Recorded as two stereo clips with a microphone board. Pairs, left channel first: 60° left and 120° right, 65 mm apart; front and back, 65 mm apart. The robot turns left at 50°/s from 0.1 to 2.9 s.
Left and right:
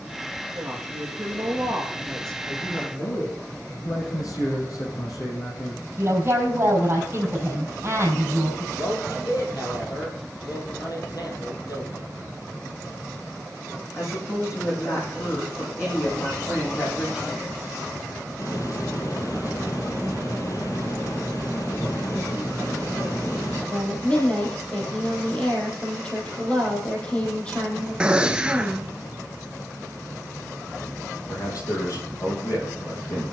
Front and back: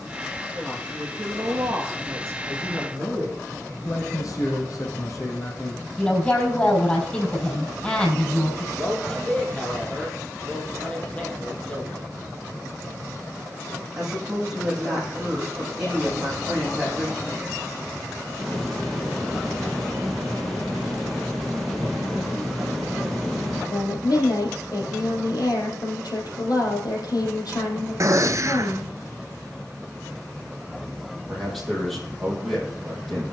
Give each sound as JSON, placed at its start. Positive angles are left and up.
{"t": 0.6, "sound": "a woman speaking", "azimuth_deg": -135, "distance_m": 2.5}
{"t": 2.5, "sound": "a man speaking", "azimuth_deg": 100, "distance_m": 5.5}
{"t": 3.8, "sound": "a man speaking", "azimuth_deg": 30, "distance_m": 4.5}
{"t": 6.0, "sound": "a woman speaking", "azimuth_deg": -70, "distance_m": 4.0}
{"t": 8.7, "sound": "a man speaking", "azimuth_deg": 75, "distance_m": 4.0}
{"t": 13.9, "sound": "a woman speaking", "azimuth_deg": 100, "distance_m": 6.0}
{"t": 18.4, "sound": "a hiss", "azimuth_deg": 95, "distance_m": 4.0}
{"t": 23.7, "sound": "a woman speaking", "azimuth_deg": -15, "distance_m": 3.5}
{"t": 28.0, "sound": "a gunshot", "azimuth_deg": 170, "distance_m": 0.6}
{"t": 31.3, "sound": "a man speaking", "azimuth_deg": 90, "distance_m": 5.0}